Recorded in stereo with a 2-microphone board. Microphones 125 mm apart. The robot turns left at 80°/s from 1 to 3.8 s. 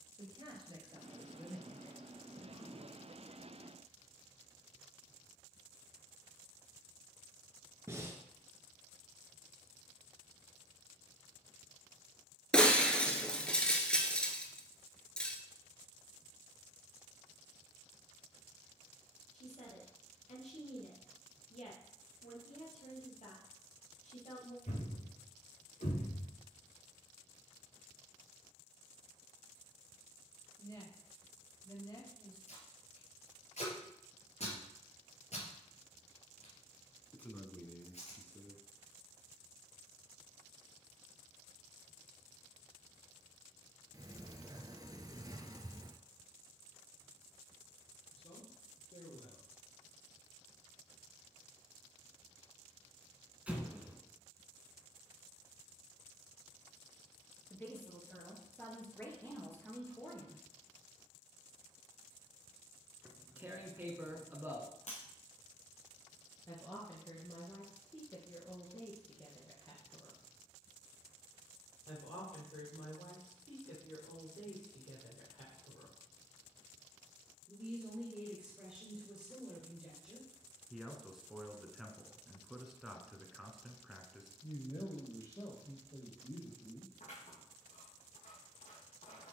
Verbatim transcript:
We can't mix up those women in it. She said it, and she meant it. Yes, when he had turned his back, she felt more... Next. The next is... It's an ugly name, she said. So, farewell. The biggest little turtle saw these great animals coming toward him. Carrying paper above. I've often heard my wife speak of your old days together at Pastoral. I've often heard my wife speak of your old days together at Pastoral. Louise only gave expression to a similar conjecture. He also spoiled the temple and put a stop to the constant practice. You know yourself, he plays beautifully.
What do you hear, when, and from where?
0.2 s a woman speaking: 135° right, 2.5 m; by 2.1 s 135° left, 2.5 m
2.4 s a drawer: 135° right, 3 m; by 3.4 s 145° left, 3 m
7.9 s breathing: 20° right (ahead or behind), 1.6 m
12.5 s breaking glass: 5° left (ahead or behind), 1.2 m
19.3 s a woman speaking: 70° left (ahead or behind), 3.5 m
24.7 s a thud: 65° left (ahead or behind), 3.5 m
30.6 s a woman speaking: 30° left (ahead or behind), 3.5 m
32.5 s tape being pulled: 65° left (ahead or behind), 3 m
37.1 s a man speaking: 15° left (ahead or behind), 1.0 m
43.9 s a sliding door: 30° right (ahead or behind), 0.7 m
48.1 s a man speaking: 50° left (ahead or behind), 3 m
53.5 s an explosion: 10° right (ahead or behind), 1.6 m
57.5 s a woman speaking: 15° left (ahead or behind), 2.5 m
63.0 s tearing paper: 15° right (ahead or behind), 1.2 m
64.9 s breaking glass: 70° left (ahead or behind), 2.5 m
66.5 s a woman speaking: 25° left (ahead or behind), 2 m
71.9 s a woman speaking: 70° left (ahead or behind), 4.5 m
77.5 s a woman speaking: centre (ahead or behind), 2.5 m
80.7 s a man speaking: centre (ahead or behind), 1.2 m
84.4 s a man speaking: 30° left (ahead or behind), 3.5 m
87.0 s scissors: 70° left (ahead or behind), 3.5 m